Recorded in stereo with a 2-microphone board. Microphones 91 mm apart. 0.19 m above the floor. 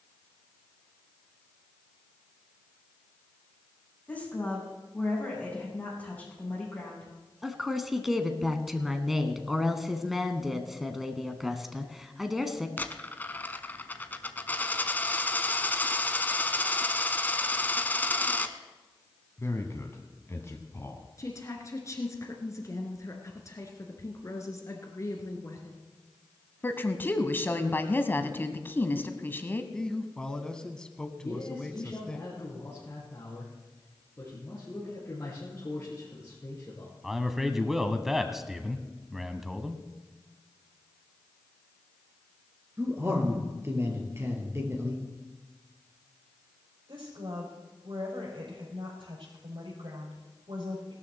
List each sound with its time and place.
4.1 s a woman speaking: 15° left (ahead or behind), 9 m
7.4 s a woman speaking: centre (ahead or behind), 1.4 m
12.8 s a dropped coin: 20° left (ahead or behind), 0.9 m
19.4 s a man speaking: 30° left (ahead or behind), 1.3 m
21.2 s a woman speaking: 35° left (ahead or behind), 2.5 m
26.6 s a woman speaking: 25° left (ahead or behind), 1.1 m
29.7 s a man speaking: 10° left (ahead or behind), 1.2 m
31.2 s a man speaking: 30° left (ahead or behind), 5 m
37.0 s a man speaking: 5° right (ahead or behind), 1.1 m
42.8 s a man speaking: 30° right (ahead or behind), 4 m
46.9 s a woman speaking: 70° right (ahead or behind), 6 m